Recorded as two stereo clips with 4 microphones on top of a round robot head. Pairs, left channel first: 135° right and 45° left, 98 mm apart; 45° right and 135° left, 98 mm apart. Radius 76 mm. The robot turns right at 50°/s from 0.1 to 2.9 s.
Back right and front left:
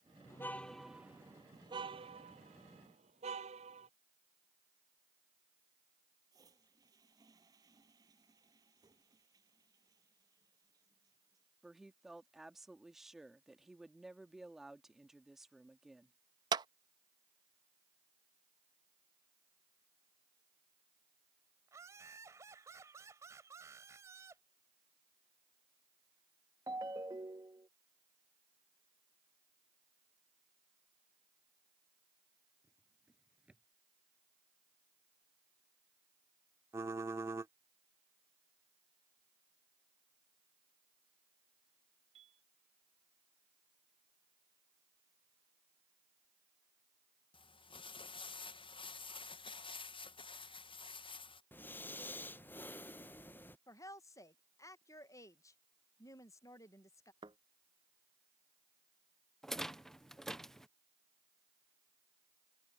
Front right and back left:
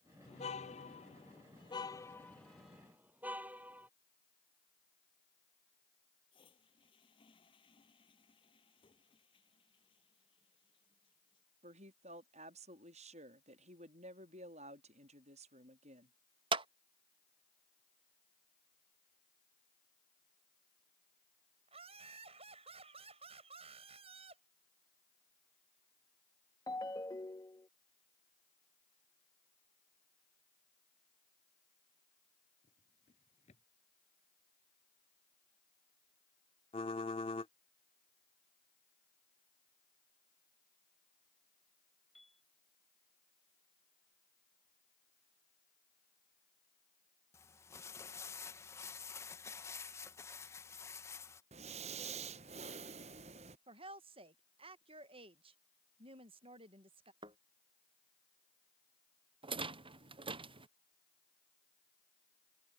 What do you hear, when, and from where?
0.3 s a car horn: 70° right; by 3.9 s 60° left
6.3 s a toilet flushing: 10° right
11.6 s a woman speaking: 130° left
16.5 s a clap: 95° left
21.7 s laughter: 110° left
26.7 s a ringtone: straight ahead
32.6 s a drawer: 35° right
36.7 s typing on a keyboard: 15° right
42.1 s a piano: 45° left
47.3 s crumpling: 105° right
51.5 s breathing: 155° left
53.7 s a woman speaking: 165° left
57.2 s a thud: 95° left
59.4 s a rattle: 140° left